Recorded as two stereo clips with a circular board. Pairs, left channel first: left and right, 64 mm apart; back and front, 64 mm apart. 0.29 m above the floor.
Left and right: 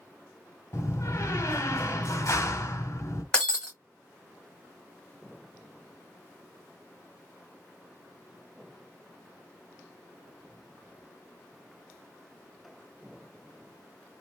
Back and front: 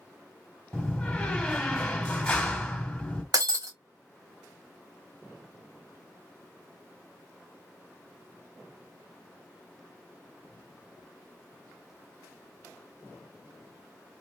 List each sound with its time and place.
0.7 s a door slam: 105° left, 1.0 m
3.3 s breaking glass: 10° left, 1.1 m